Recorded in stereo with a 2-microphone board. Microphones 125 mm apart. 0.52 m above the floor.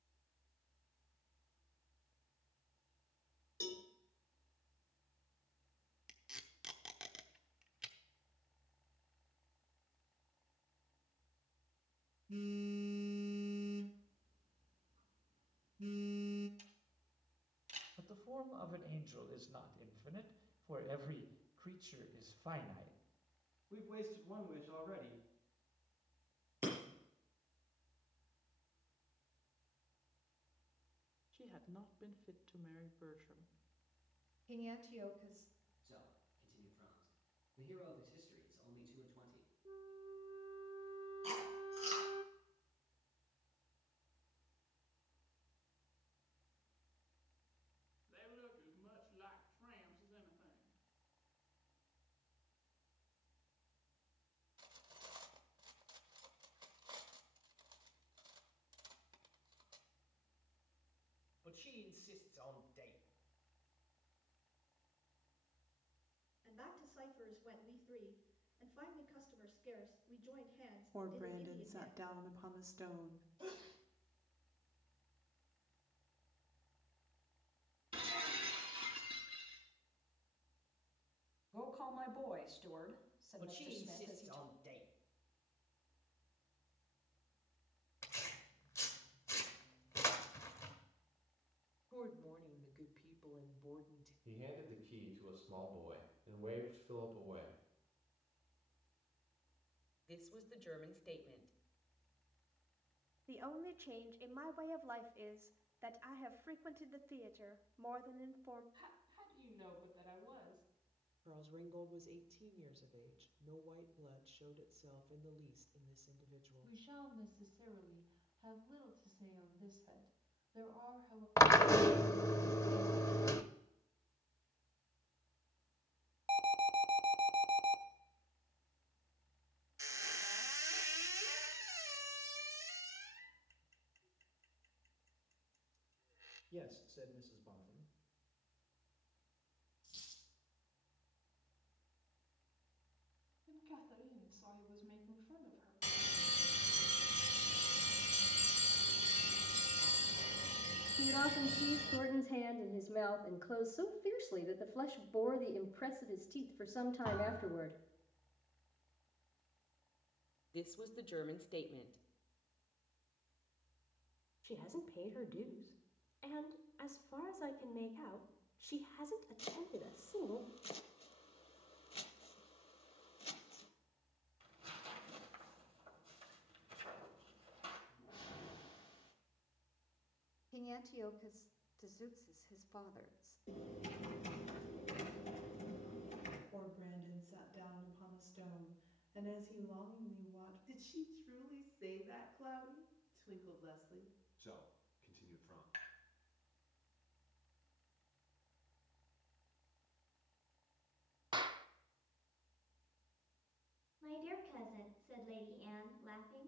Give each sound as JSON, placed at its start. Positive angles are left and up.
{"t": 3.6, "sound": "a cowbell", "side_deg": 20, "distance_m": 1.6}
{"t": 6.1, "sound": "tape being pulled", "side_deg": -5, "distance_m": 0.9}
{"t": 12.3, "sound": "a phone buzzing", "side_deg": -60, "distance_m": 0.9}
{"t": 16.6, "sound": "a camera shutter", "side_deg": -70, "distance_m": 2.0}
{"t": 18.0, "sound": "a man speaking", "side_deg": -35, "distance_m": 1.8}
{"t": 23.7, "sound": "a man speaking", "side_deg": -20, "distance_m": 5.0}
{"t": 26.6, "sound": "breaking glass", "side_deg": -20, "distance_m": 6.5}
{"t": 31.3, "sound": "a woman speaking", "side_deg": -5, "distance_m": 1.2}
{"t": 34.5, "sound": "a woman speaking", "side_deg": -65, "distance_m": 2.0}
{"t": 35.8, "sound": "a man speaking", "side_deg": -40, "distance_m": 6.0}
{"t": 39.6, "sound": "a flute", "side_deg": -40, "distance_m": 0.7}
{"t": 41.2, "sound": "chewing", "side_deg": -55, "distance_m": 6.0}
{"t": 48.1, "sound": "a woman speaking", "side_deg": -5, "distance_m": 5.0}
{"t": 54.6, "sound": "cutlery clinking", "side_deg": -35, "distance_m": 0.9}
{"t": 61.4, "sound": "a man speaking", "side_deg": 15, "distance_m": 2.5}
{"t": 66.4, "sound": "a woman speaking", "side_deg": -5, "distance_m": 7.0}
{"t": 70.9, "sound": "a woman speaking", "side_deg": -25, "distance_m": 1.3}
{"t": 73.4, "sound": "a sneeze", "side_deg": -40, "distance_m": 2.0}
{"t": 77.9, "sound": "breaking glass", "side_deg": -45, "distance_m": 3.0}
{"t": 81.5, "sound": "a woman speaking", "side_deg": 0, "distance_m": 3.0}
{"t": 83.4, "sound": "a man speaking", "side_deg": -50, "distance_m": 2.0}
{"t": 88.0, "sound": "tearing paper", "side_deg": 20, "distance_m": 1.7}
{"t": 91.9, "sound": "a woman speaking", "side_deg": 0, "distance_m": 2.5}
{"t": 94.2, "sound": "a man speaking", "side_deg": -60, "distance_m": 2.0}
{"t": 100.1, "sound": "a woman speaking", "side_deg": 0, "distance_m": 1.9}
{"t": 103.3, "sound": "a woman speaking", "side_deg": -20, "distance_m": 0.8}
{"t": 108.7, "sound": "a woman speaking", "side_deg": -35, "distance_m": 3.5}
{"t": 111.2, "sound": "a woman speaking", "side_deg": -50, "distance_m": 1.4}
{"t": 116.6, "sound": "a woman speaking", "side_deg": -35, "distance_m": 2.5}
{"t": 121.4, "sound": "a drill", "side_deg": 25, "distance_m": 0.8}
{"t": 126.3, "sound": "an alarm", "side_deg": -45, "distance_m": 0.6}
{"t": 129.8, "sound": "a squeak", "side_deg": -25, "distance_m": 0.5}
{"t": 136.5, "sound": "a man speaking", "side_deg": -25, "distance_m": 2.0}
{"t": 139.8, "sound": "a dropped coin", "side_deg": 35, "distance_m": 3.5}
{"t": 143.5, "sound": "a woman speaking", "side_deg": -45, "distance_m": 3.5}
{"t": 145.8, "sound": "a bell", "side_deg": 70, "distance_m": 1.5}
{"t": 151.0, "sound": "a woman speaking", "side_deg": 20, "distance_m": 1.1}
{"t": 157.1, "sound": "a thud", "side_deg": -20, "distance_m": 7.0}
{"t": 160.5, "sound": "a woman speaking", "side_deg": 40, "distance_m": 1.0}
{"t": 164.4, "sound": "a woman speaking", "side_deg": 20, "distance_m": 1.4}
{"t": 169.4, "sound": "chopping", "side_deg": 50, "distance_m": 0.8}
{"t": 174.4, "sound": "tearing paper", "side_deg": -50, "distance_m": 2.0}
{"t": 177.9, "sound": "a whoosh", "side_deg": 35, "distance_m": 1.5}
{"t": 180.5, "sound": "a woman speaking", "side_deg": 25, "distance_m": 1.0}
{"t": 183.5, "sound": "typing on a keyboard", "side_deg": 60, "distance_m": 3.0}
{"t": 186.5, "sound": "a woman speaking", "side_deg": -60, "distance_m": 8.0}
{"t": 190.7, "sound": "a woman speaking", "side_deg": -25, "distance_m": 8.0}
{"t": 194.4, "sound": "a man speaking", "side_deg": 15, "distance_m": 3.5}
{"t": 195.7, "sound": "tapping", "side_deg": -60, "distance_m": 1.9}
{"t": 201.3, "sound": "a clap", "side_deg": -35, "distance_m": 0.5}
{"t": 204.0, "sound": "a woman speaking", "side_deg": -10, "distance_m": 6.5}